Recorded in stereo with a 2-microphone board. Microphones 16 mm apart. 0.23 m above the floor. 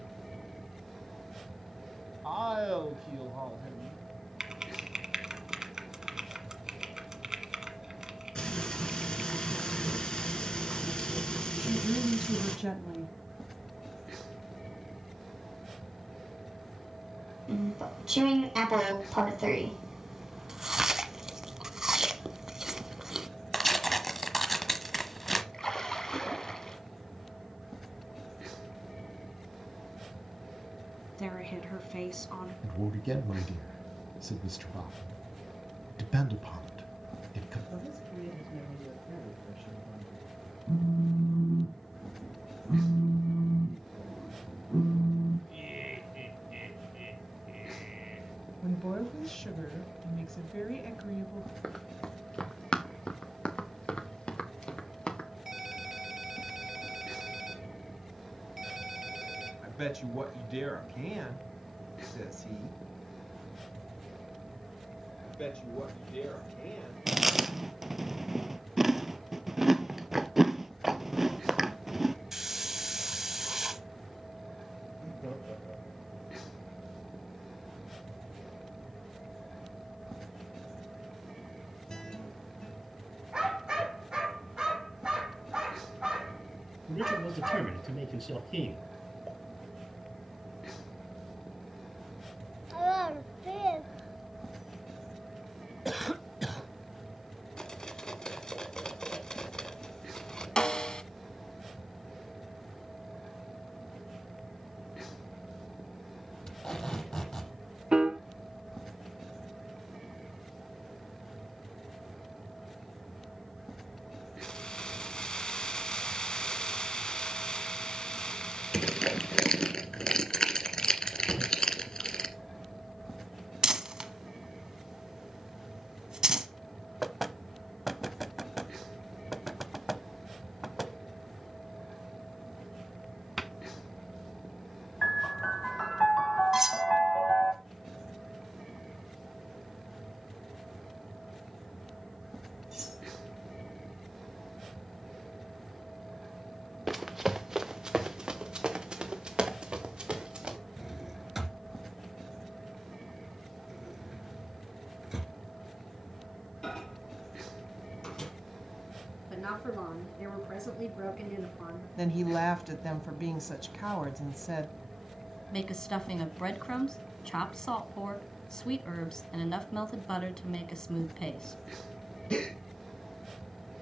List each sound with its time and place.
2.2 s a man speaking: 30° right (ahead or behind), 1.3 m
4.4 s typing on a keyboard: 35° right (ahead or behind), 1.6 m
8.3 s frying: 65° left (ahead or behind), 3 m
11.6 s a woman speaking: 15° right (ahead or behind), 1.5 m
17.5 s chewing: 30° right (ahead or behind), 0.7 m
23.5 s tearing paper: 10° left (ahead or behind), 1.2 m
25.5 s a splash: 30° left (ahead or behind), 1.6 m
31.2 s a woman speaking: 20° left (ahead or behind), 1.6 m
32.6 s a man speaking: centre (ahead or behind), 1.2 m
37.7 s a man speaking: 30° right (ahead or behind), 6 m
40.7 s a phone buzzing: 10° left (ahead or behind), 1.5 m
45.5 s laughter: 35° right (ahead or behind), 2.5 m
48.6 s a woman speaking: 20° left (ahead or behind), 1.5 m
51.6 s running footsteps: 40° left (ahead or behind), 1.8 m; by 55.3 s 75° left (ahead or behind), 2.5 m
55.5 s a ringtone: 15° right (ahead or behind), 1.8 m
59.6 s a man speaking: 20° right (ahead or behind), 1.7 m
65.2 s a man speaking: 60° left (ahead or behind), 5 m
67.1 s chewing: 15° right (ahead or behind), 0.7 m
72.3 s a hiss: 25° right (ahead or behind), 0.7 m
74.9 s laughter: 15° left (ahead or behind), 6 m
81.9 s a guitar: 40° left (ahead or behind), 1.7 m
83.3 s a dog barking: 50° right (ahead or behind), 5 m
86.9 s a man speaking: 10° left (ahead or behind), 4.5 m
89.3 s a pop: 20° left (ahead or behind), 3.5 m
92.7 s a child speaking: 20° right (ahead or behind), 0.7 m
95.8 s a cough: 5° right (ahead or behind), 1.0 m
97.6 s cutlery clinking: 45° left (ahead or behind), 1.3 m
100.6 s a snare drum: 55° left (ahead or behind), 0.8 m
106.5 s tape being pulled: 55° left (ahead or behind), 7 m
107.9 s a piano: 60° right (ahead or behind), 0.5 m
114.4 s keys jangling: 55° left (ahead or behind), 1.5 m
118.7 s crushing: 45° left (ahead or behind), 1.4 m
121.3 s a thud: 15° right (ahead or behind), 5 m
123.6 s crumpling: 45° right (ahead or behind), 1.0 m
127.0 s knocking: 5° right (ahead or behind), 0.7 m
133.4 s a cupboard door: 5° left (ahead or behind), 0.5 m
135.0 s a piano: 20° left (ahead or behind), 1.6 m
136.5 s cutlery clinking: 30° right (ahead or behind), 1.0 m
142.7 s cutlery clinking: 25° right (ahead or behind), 3.5 m
146.9 s running footsteps: 5° right (ahead or behind), 1.0 m; by 150.6 s 70° right (ahead or behind), 3.5 m
150.8 s a drawer: 20° right (ahead or behind), 2.5 m
156.6 s a microwave: 45° left (ahead or behind), 5.5 m
159.3 s a woman speaking: 10° left (ahead or behind), 2.5 m
162.0 s a woman speaking: 5° left (ahead or behind), 1.0 m
165.5 s a woman speaking: 35° left (ahead or behind), 1.5 m
172.3 s a gasp: 65° left (ahead or behind), 3.5 m